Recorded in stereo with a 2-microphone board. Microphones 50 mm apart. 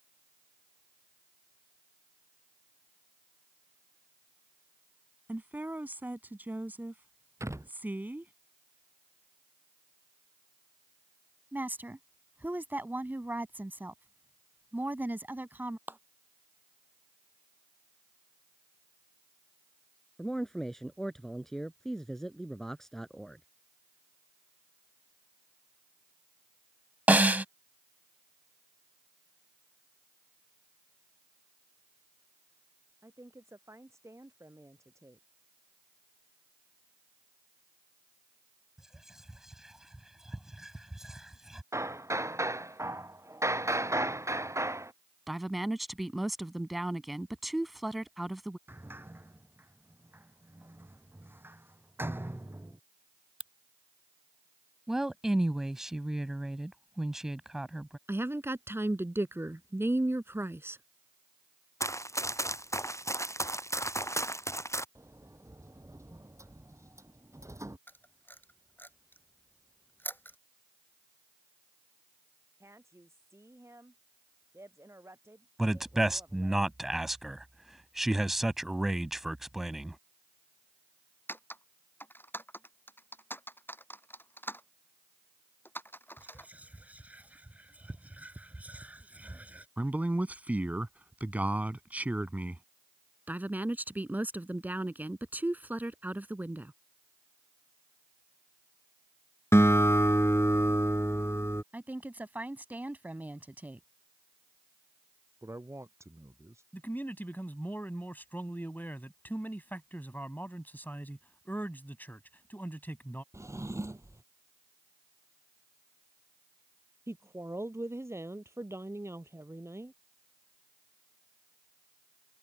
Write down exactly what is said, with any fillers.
And Pharaoh said to Joseph, "See?" Master, who is that one who rides himself more than his other comrades? For more information or to volunteer, please visit LibriVox dot org. I think it's a fine stand for a man to take. Diva managed to beat most of them down again, but two fluttered out of the window. Well, anyway, she reiterated when she had caught her breath. I haven't got time to dicker. Name your price. Can't you see him? Bibbs interrupted. But it's best not to ask her. She has such a rage for explaining. Trembling with fear, the god cheered me. Diva managed to beat most of them down again, but two fluttered out of the window. I think it's a fine stand for a man to take. But I want to know this. The community becomes more and more strongly aware that too many factors of our modern society urge the church to undertake not. He quarreled with his aunt for dining out every night.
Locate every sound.
5.3 s a woman speaking: 40° right (ahead or behind)
7.4 s a door slam: 75° right (ahead or behind)
11.5 s a woman speaking: 40° right (ahead or behind)
15.9 s a clap: 40° right (ahead or behind)
20.2 s a man speaking: 10° left (ahead or behind)
27.1 s a snare drum: 35° right (ahead or behind)
33.0 s a woman speaking: 75° right (ahead or behind)
38.8 s whispering: 10° right (ahead or behind)
41.7 s hammering: 80° right
45.3 s a woman speaking: 5° right (ahead or behind)
48.7 s a sliding door: 50° right (ahead or behind)
53.4 s a crack: 25° right (ahead or behind)
54.9 s a woman speaking: 10° right (ahead or behind)
58.1 s a woman speaking: 55° right (ahead or behind)
61.8 s running footsteps: 85° left; by 64.8 s 70° left (ahead or behind)
65.0 s a sliding door: 80° right
67.9 s a camera shutter: 45° left (ahead or behind)
72.6 s a woman speaking: 65° right (ahead or behind)
75.6 s a man speaking: 5° right (ahead or behind)
81.3 s typing on a keyboard: 45° left (ahead or behind)
86.2 s whispering: 30° right (ahead or behind)
89.8 s a man speaking: 30° right (ahead or behind)
93.3 s a woman speaking: 40° right (ahead or behind)
99.5 s a guitar: 65° left (ahead or behind)
101.7 s a woman speaking: 35° right (ahead or behind)
105.4 s a man speaking: 70° right (ahead or behind)
106.7 s a man speaking: 40° left (ahead or behind)
113.3 s a drawer: 80° right
117.1 s a woman speaking: 65° right (ahead or behind)